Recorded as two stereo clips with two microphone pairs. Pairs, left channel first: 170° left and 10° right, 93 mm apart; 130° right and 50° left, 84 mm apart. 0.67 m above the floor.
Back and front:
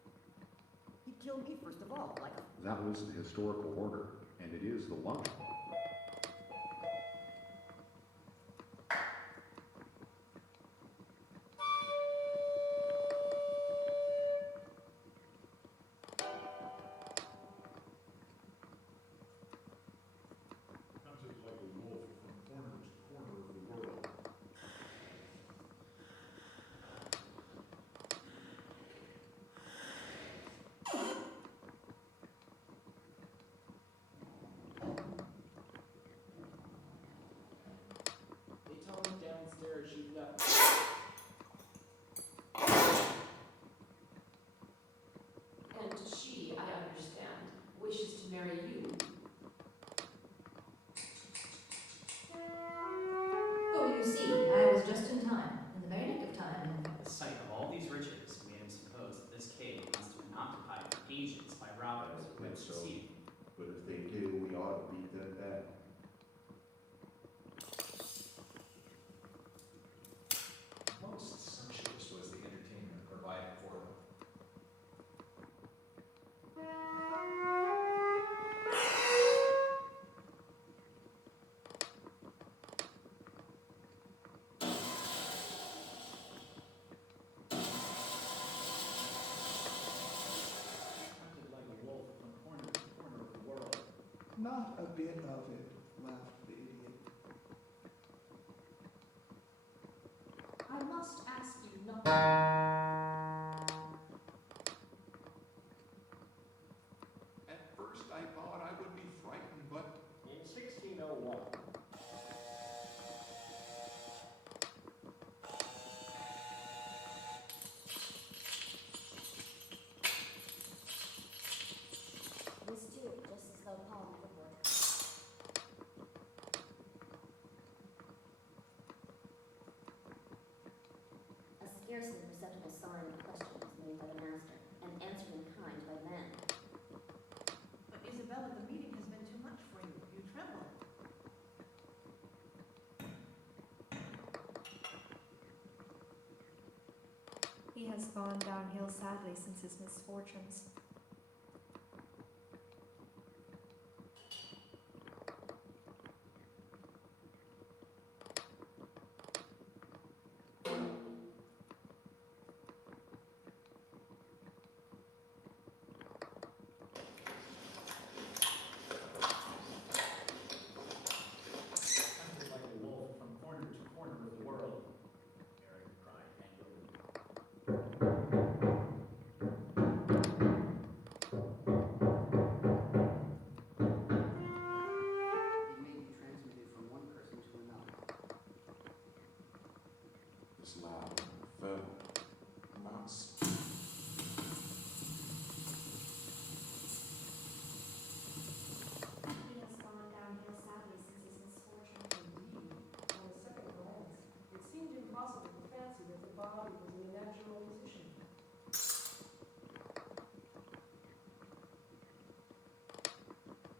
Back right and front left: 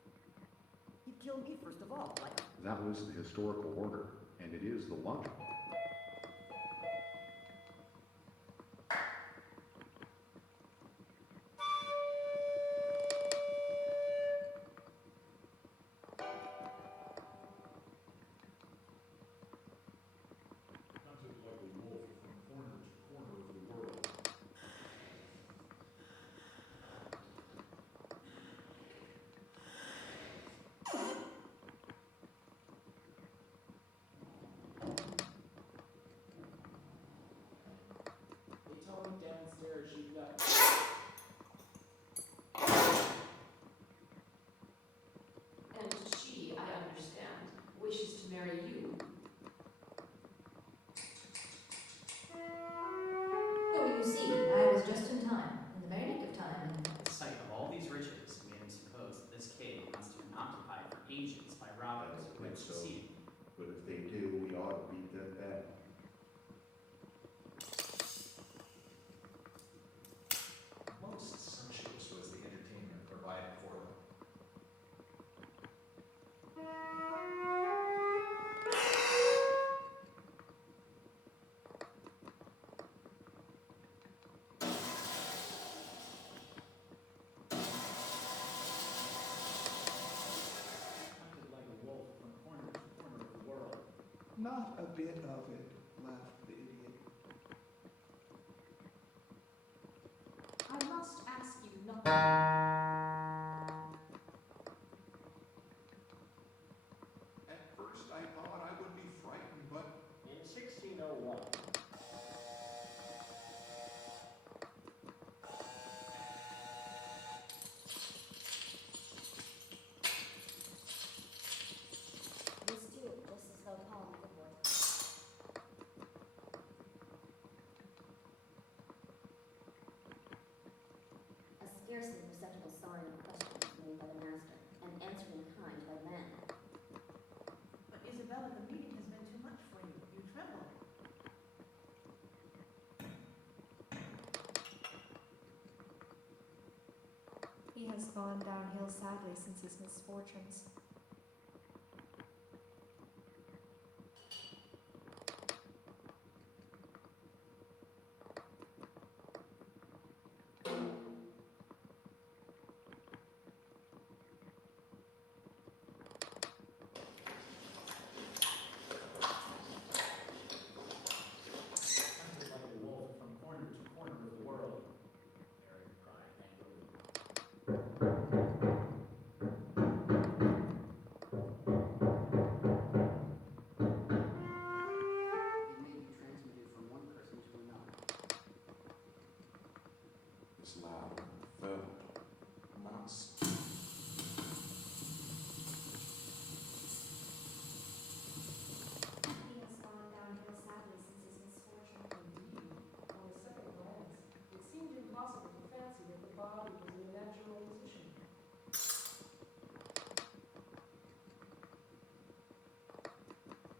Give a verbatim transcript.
He'd kill me first of all, like... That was the historical order, and it is the one. Downstairs, she'd know. And she, I understand, wishes to marry you. Oh, you see, I was just in time, in the very nick of time. The sight of all these riches made him suppose that this cave must have been occupied for ages by robbers who had succeeded. But if they do, we ought to beat them back. Not a bit of it, laughed the idiot. I must ask you not to. At first I thought I would be frightened, but... In sixteen oh one... Scarcely perceptible sign of questions made by the master, and answered in kind by men. But Isabella, the meeting has been too much for you. You tremble. He has gone downhill sadly since his misfortunes.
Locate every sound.
1.1 s a man speaking: 160° right, 0.7 m
2.6 s a man speaking: 170° left, 0.6 m
5.4 s a chime: 55° right, 2 m
8.9 s a clap: 95° right, 4 m
11.6 s a flute: 135° left, 0.7 m
16.2 s a piano: 45° right, 1.0 m
21.0 s a man speaking: 105° right, 3.5 m
24.6 s whispering: 65° right, 2 m
30.9 s a cupboard door: 15° left, 0.8 m
34.1 s a sliding door: 20° left, 2.5 m
38.7 s a woman speaking: 55° left, 1.1 m
40.4 s a zipper: 145° right, 0.8 m
42.7 s a gunshot: 105° left, 0.8 m
45.7 s a woman speaking: 45° right, 4 m
51.0 s scissors: 80° right, 3 m
52.3 s a flute: 15° right, 4 m
53.7 s a woman speaking: 25° left, 3 m
57.0 s a man speaking: 70° right, 2 m
62.0 s a man speaking: 50° right, 4 m
67.6 s tape being pulled: 160° left, 1.4 m
70.9 s a man speaking: 10° right, 2.5 m
76.6 s a flute: 60° right, 1.7 m
78.7 s breathing: 150° left, 1.0 m
84.6 s sawing: 175° right, 0.8 m
91.2 s a man speaking: 15° right, 1.0 m
94.4 s a woman speaking: 150° left, 0.8 m
100.7 s a woman speaking: 170° right, 1.2 m
102.0 s a guitar: 55° right, 1.4 m
107.5 s a man speaking: 95° right, 1.6 m
110.2 s a man speaking: 160° right, 1.4 m
111.9 s a camera shutter: 5° left, 1.0 m
117.5 s keys jangling: 60° left, 0.8 m
122.7 s a woman speaking: straight ahead, 0.8 m
124.6 s breaking glass: 10° left, 1.7 m
131.6 s a woman speaking: 20° left, 1.9 m
137.9 s a woman speaking: 90° right, 1.8 m
143.0 s hammering: 15° left, 1.8 m
144.6 s a clink: 150° right, 0.6 m
147.8 s a woman speaking: 55° left, 0.8 m
154.2 s a clink: 10° left, 3 m
160.7 s a snare drum: 105° right, 3 m
166.9 s chewing: 45° left, 1.0 m
172.2 s a man speaking: 95° right, 3 m
177.7 s hammering: 25° left, 1.6 m
184.3 s a flute: 5° right, 0.9 m
185.7 s a man speaking: 75° right, 1.4 m
190.6 s a man speaking: 155° right, 1.1 m
193.4 s a running tap: 120° right, 0.9 m
199.4 s a woman speaking: 15° right, 2 m
202.1 s a woman speaking: 70° right, 3.5 m
208.7 s breaking glass: 60° right, 1.0 m